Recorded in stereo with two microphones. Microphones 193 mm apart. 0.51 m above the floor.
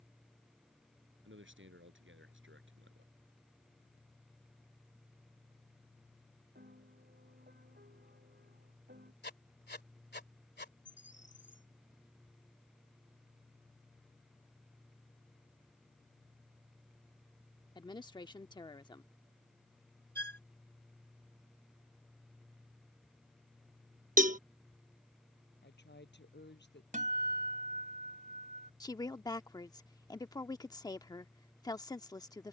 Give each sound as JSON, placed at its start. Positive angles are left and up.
{"t": 1.2, "sound": "a man speaking", "side_deg": -85}
{"t": 6.5, "sound": "a piano", "side_deg": -55}
{"t": 9.2, "sound": "writing", "side_deg": 60}
{"t": 10.8, "sound": "a bird", "side_deg": 75}
{"t": 17.8, "sound": "a woman speaking", "side_deg": 25}
{"t": 20.1, "sound": "a violin", "side_deg": 10}
{"t": 24.2, "sound": "a cowbell", "side_deg": -40}
{"t": 25.6, "sound": "a woman speaking", "side_deg": 65}
{"t": 26.9, "sound": "a guitar", "side_deg": -40}
{"t": 28.8, "sound": "a woman speaking", "side_deg": 20}